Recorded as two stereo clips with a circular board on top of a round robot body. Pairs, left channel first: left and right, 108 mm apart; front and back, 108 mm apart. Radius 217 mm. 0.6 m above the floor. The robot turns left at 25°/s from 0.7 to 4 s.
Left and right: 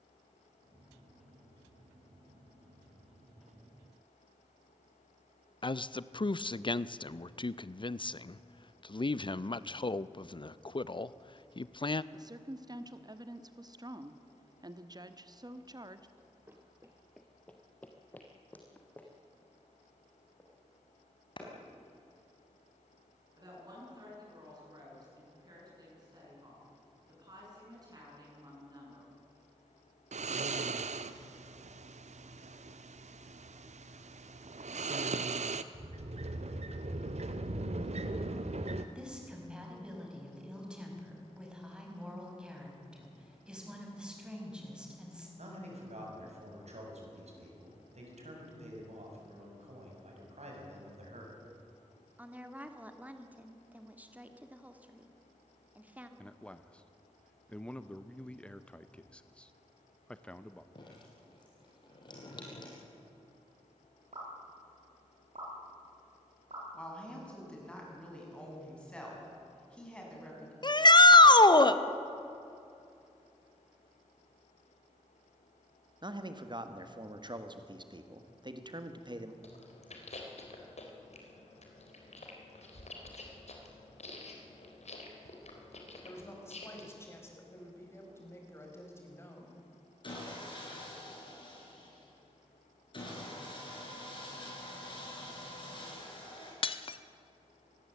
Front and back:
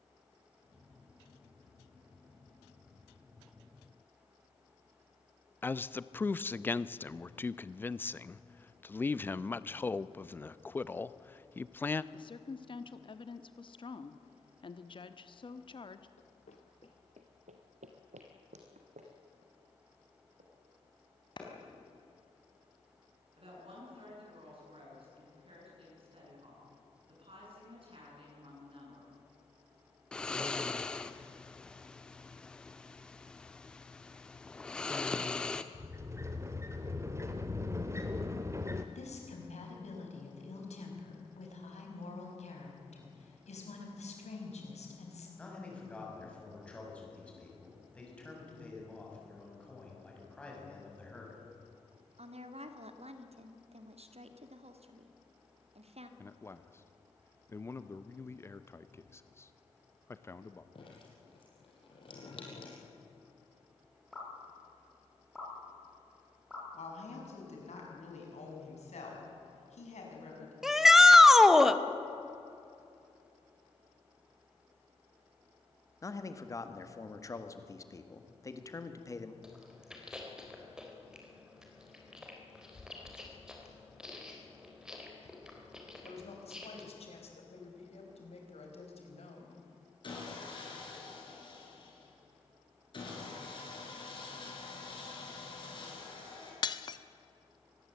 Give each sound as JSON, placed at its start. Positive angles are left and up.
{"t": 5.6, "sound": "a man speaking", "azimuth_deg": 65, "distance_m": 0.8}
{"t": 12.1, "sound": "a woman speaking", "azimuth_deg": -40, "distance_m": 1.4}
{"t": 16.2, "sound": "running footsteps", "azimuth_deg": -15, "distance_m": 1.2}
{"t": 21.4, "sound": "a clap", "azimuth_deg": 45, "distance_m": 4.0}
{"t": 23.4, "sound": "a woman speaking", "azimuth_deg": -145, "distance_m": 9.5}
{"t": 30.1, "sound": "snoring", "azimuth_deg": -85, "distance_m": 0.6}
{"t": 35.7, "sound": "a sliding door", "azimuth_deg": -115, "distance_m": 0.7}
{"t": 39.0, "sound": "a woman speaking", "azimuth_deg": -10, "distance_m": 5.5}
{"t": 45.4, "sound": "a man speaking", "azimuth_deg": -80, "distance_m": 7.0}
{"t": 52.2, "sound": "a woman speaking", "azimuth_deg": -165, "distance_m": 2.0}
{"t": 56.2, "sound": "a man speaking", "azimuth_deg": 25, "distance_m": 1.3}
{"t": 60.8, "sound": "dripping", "azimuth_deg": 40, "distance_m": 4.5}
{"t": 64.1, "sound": "a pop", "azimuth_deg": -90, "distance_m": 6.5}
{"t": 66.7, "sound": "a woman speaking", "azimuth_deg": 10, "distance_m": 6.0}
{"t": 70.6, "sound": "a shout", "azimuth_deg": 95, "distance_m": 1.5}
{"t": 76.0, "sound": "a man speaking", "azimuth_deg": -55, "distance_m": 2.0}
{"t": 79.4, "sound": "chewing", "azimuth_deg": 95, "distance_m": 4.0}
{"t": 86.0, "sound": "a woman speaking", "azimuth_deg": 25, "distance_m": 5.0}
{"t": 90.0, "sound": "sawing", "azimuth_deg": 45, "distance_m": 6.5}
{"t": 96.6, "sound": "breaking glass", "azimuth_deg": 50, "distance_m": 0.8}